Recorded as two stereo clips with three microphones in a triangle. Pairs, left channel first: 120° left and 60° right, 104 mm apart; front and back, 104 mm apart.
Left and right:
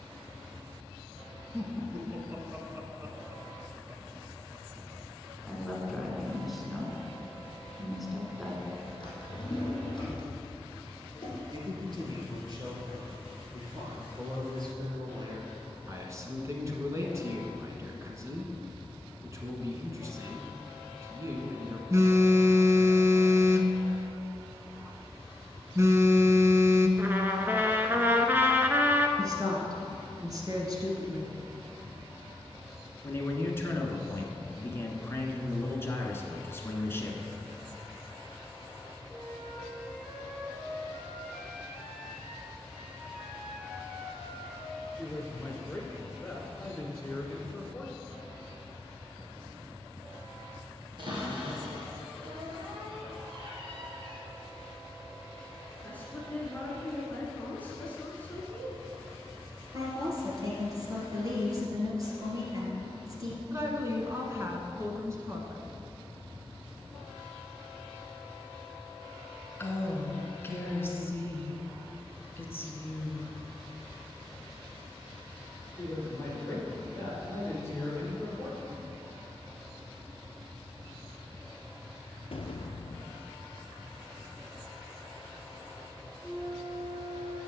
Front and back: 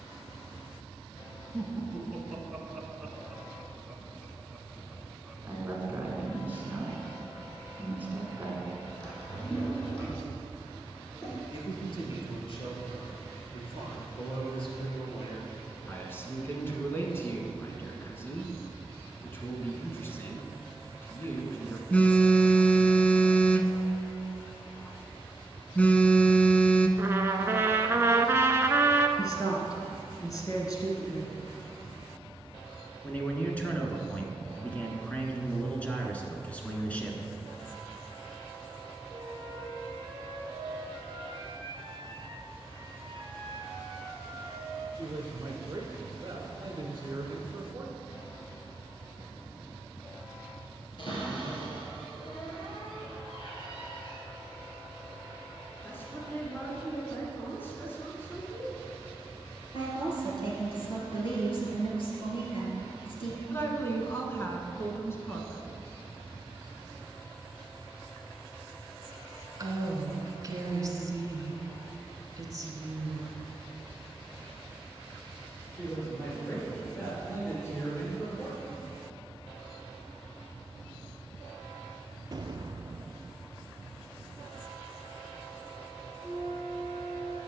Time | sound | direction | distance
1.5 | laughter | 105° right | 1.1 m
5.5 | a woman speaking | 150° right | 1.5 m
9.0 | a drawer | 75° left | 3 m
11.5 | a man speaking | 15° right | 2.5 m
15.9 | a man speaking | 40° right | 1.4 m
21.9 | a phone buzzing | 60° right | 0.5 m
27.0 | a trumpet | 120° right | 0.6 m
29.2 | a woman speaking | 30° right | 1.8 m
33.0 | a man speaking | 70° left | 1.3 m
39.1 | a flute | 140° right | 2 m
45.0 | a man speaking | 165° right | 1.2 m
51.0 | a cupboard door | 25° right | 2.5 m
55.8 | a woman speaking | 55° left | 1.8 m
59.7 | a woman speaking | 10° right | 3 m
63.5 | a woman speaking | 35° right | 1.3 m
69.6 | a woman speaking | 170° left | 1.3 m
75.7 | a man speaking | 60° left | 3 m
82.3 | an explosion | 135° left | 0.5 m
86.2 | a flute | 10° left | 2.5 m